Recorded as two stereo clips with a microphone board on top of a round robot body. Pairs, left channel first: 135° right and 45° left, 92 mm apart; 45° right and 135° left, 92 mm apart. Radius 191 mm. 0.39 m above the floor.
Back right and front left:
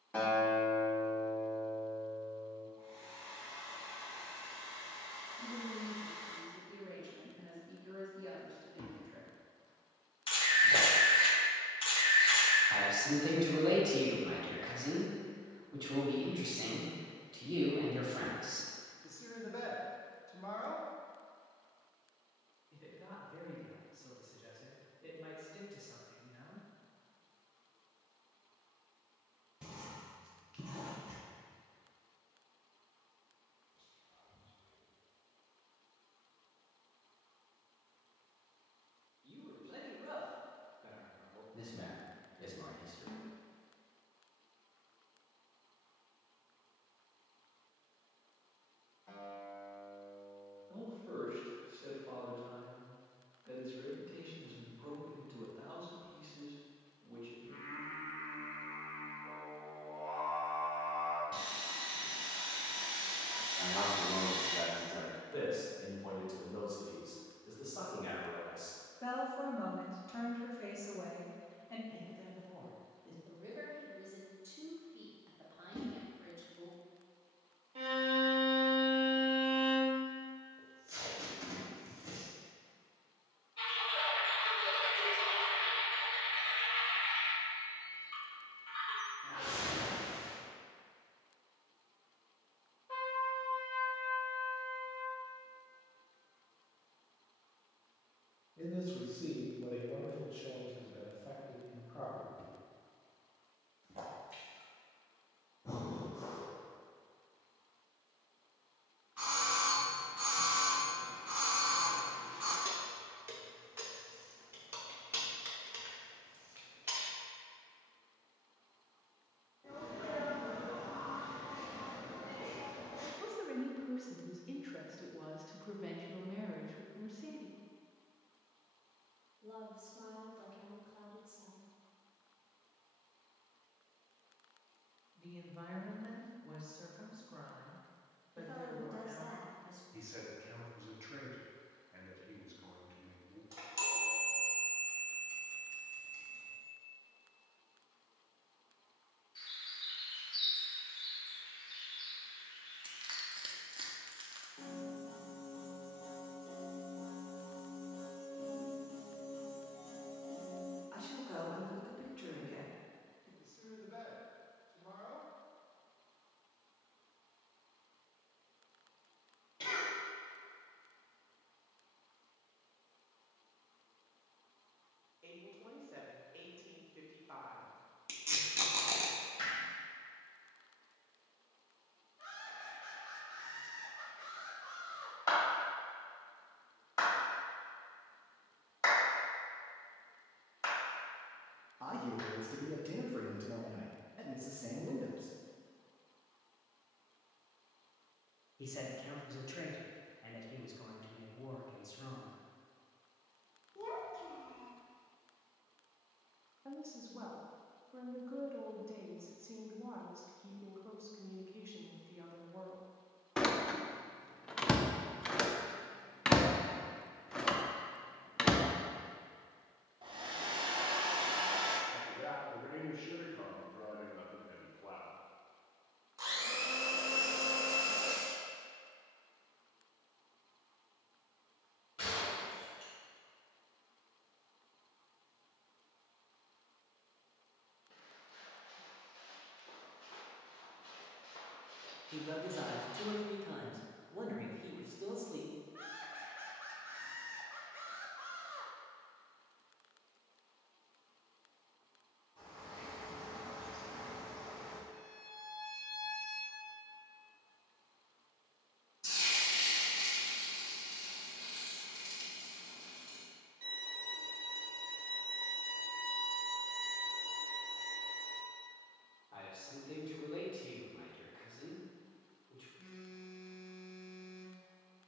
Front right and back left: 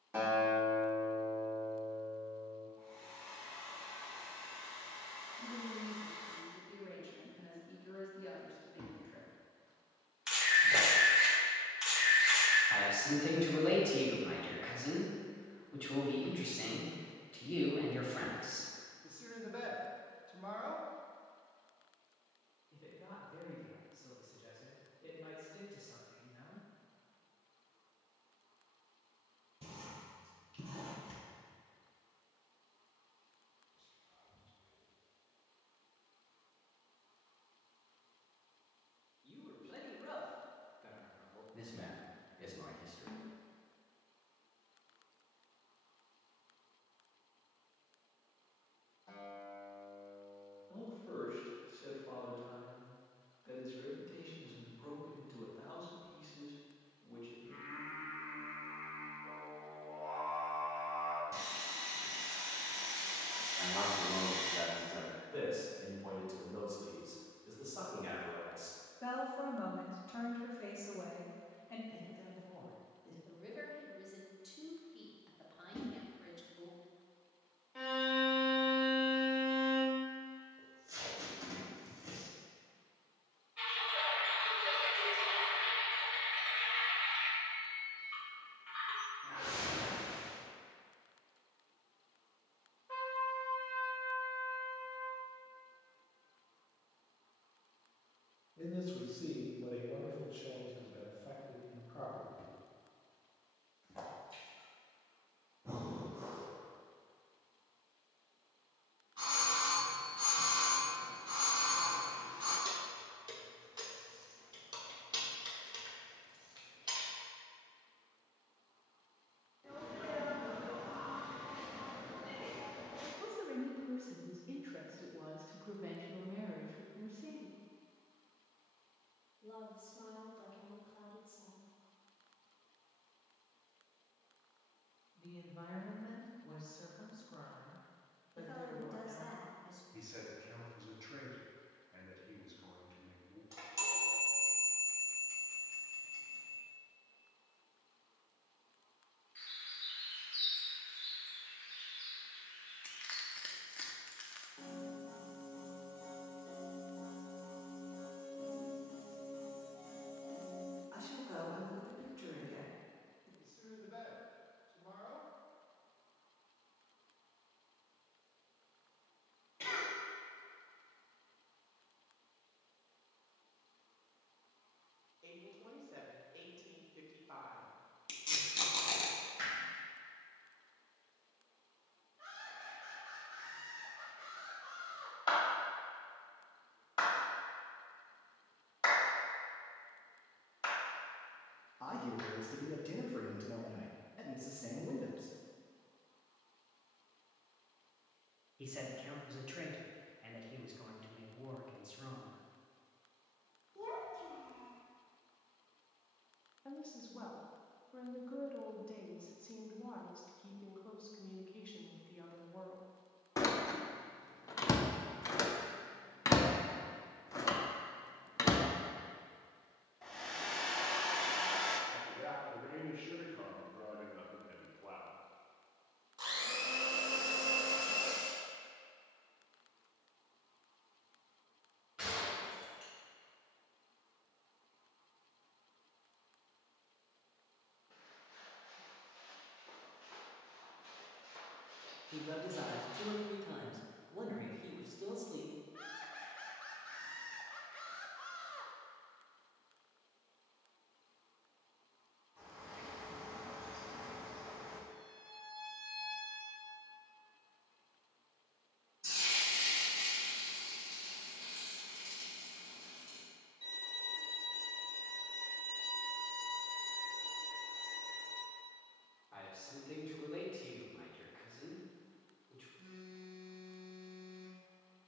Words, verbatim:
You wouldn't even need me. You make the arrangement, and as eager as the others to make the trip. I have something to relate to you, my dear cousin, which will be interesting to you and your friends. The sooner the better. Tomorrow? If it got very bad, Silva suggested, it might stick to something, you know? You were plenty rough, Bernard grumbled. This map is my history. Well, first, said Father Time, that its reputation has been broken into a thousand pieces, which it... I lost a load of possessions of it. This, and he pointed to the noseleaves, is the sucking apparatus. Belle, for a moment, turned her face away, and... They had that before. This... The river had risen two feet at the Pine Camp Bridge full... In this we see what a wonderful change has been effected in property. Was there any person whose interest it was to prevent your marriage with Mercedes? Love smiled like an unclouded sun. The environment was circumscribed, but if anyone does that, I... He said the Count was a traitor, and that he was going to make war. I shall go and look at the picture again. The sooner the better. Tomorrow? April twenty-seventh, eighteen fifty-five. I hear there is to be a dinner for him tomorrow night at Missus Sam Wyndham's. He said the Count was a traitor, and that he was going to make war against Rome. And this is well, for in the good old days it seemed wise to keep in close communication with the other world. After that, the rain is sure to come, driving out the heavy cloud. He rubbed his eyes two or three times, wondering if he were still asleep. I have something to relate to you, my dear cousin, which...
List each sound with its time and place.
0.1 s a guitar: 175° left, 1.6 m
2.8 s a hair dryer: 130° right, 0.8 m
5.4 s a woman speaking: 10° left, 1.6 m
8.8 s a thud: 175° right, 0.8 m
10.3 s a camera shutter: 145° right, 1.1 m
12.7 s a man speaking: 20° left, 1.2 m
19.0 s a woman speaking: 155° right, 1.1 m
22.7 s a man speaking: 50° right, 1.6 m
29.6 s writing: 125° left, 1.0 m
31.0 s tearing paper: 15° right, 0.7 m
33.7 s whispering: 140° right, 1.8 m
39.2 s a man speaking: 25° left, 1.0 m
41.5 s a man speaking: 145° right, 1.2 m
43.1 s a snare drum: 120° right, 0.5 m
49.1 s a guitar: 80° right, 1.5 m
50.7 s a man speaking: 10° right, 1.6 m
57.4 s singing: 120° right, 1.5 m
61.3 s sawing: 80° left, 0.8 m
63.6 s a man speaking: 120° right, 1.4 m
65.3 s a man speaking: 175° right, 1.8 m
69.0 s a woman speaking: 95° right, 1.3 m
71.9 s a man speaking: 65° right, 1.4 m
73.2 s a woman speaking: 50° left, 1.0 m
75.7 s a whoosh: 30° left, 1.1 m
77.8 s a violin: 45° left, 0.6 m
80.6 s tape being pulled: 95° left, 1.2 m
83.6 s typing on a keyboard: 150° right, 1.9 m
89.2 s a whoosh: 165° right, 1.7 m
92.9 s a trumpet: 105° right, 1.5 m
98.6 s a man speaking: 75° right, 1.6 m
102.4 s a thud: 45° left, 0.7 m
104.3 s a splash: 120° left, 1.6 m
105.7 s breathing: 175° right, 0.7 m
109.2 s a doorbell: 120° left, 1.9 m
112.7 s keys jangling: 105° left, 0.9 m
119.6 s a sneeze: 145° right, 0.8 m
123.2 s a woman speaking: 135° left, 0.8 m
129.4 s a woman speaking: 35° right, 1.3 m
135.2 s a woman speaking: 30° right, 1.3 m
138.4 s a woman speaking: 45° left, 1.5 m
139.9 s a man speaking: 100° left, 1.2 m
143.5 s a chime: 95° left, 1.2 m
149.3 s a bird: 115° right, 1.2 m
152.8 s crushing: 30° left, 0.6 m
154.6 s a piano: 120° right, 0.6 m
160.9 s a woman speaking: 155° left, 1.5 m
163.4 s a woman speaking: 80° right, 1.8 m
169.6 s a cough: 105° right, 1.4 m
175.2 s a woman speaking: 105° left, 1.1 m
178.1 s tape being pulled: 15° right, 0.7 m
179.4 s hammering: 165° right, 1.4 m
182.2 s laughter: 170° right, 1.6 m
185.3 s a clap: 85° right, 1.6 m
191.8 s a man speaking: 10° left, 0.9 m
198.6 s a man speaking: 150° right, 1.0 m
203.8 s a child speaking: 175° right, 1.4 m
206.7 s a woman speaking: 20° left, 0.9 m
213.4 s a door slam: 55° right, 0.5 m
220.0 s a hair dryer: 40° left, 0.6 m
221.9 s a man speaking: 155° right, 1.0 m
226.2 s a blender: 95° left, 0.9 m
232.0 s a gunshot: 145° right, 1.4 m
237.9 s footsteps: 105° right, 0.9 m; by 243.1 s 175° right, 3 m
242.1 s a man speaking: 100° left, 1.0 m
245.7 s laughter: 15° left, 0.8 m
252.4 s a bird: 160° right, 1.1 m
254.9 s a violin: 135° left, 1.6 m
259.0 s frying: 175° right, 1.9 m
263.6 s a violin: 115° left, 1.1 m
269.3 s a man speaking: 125° right, 1.5 m
272.8 s a phone buzzing: 145° left, 0.7 m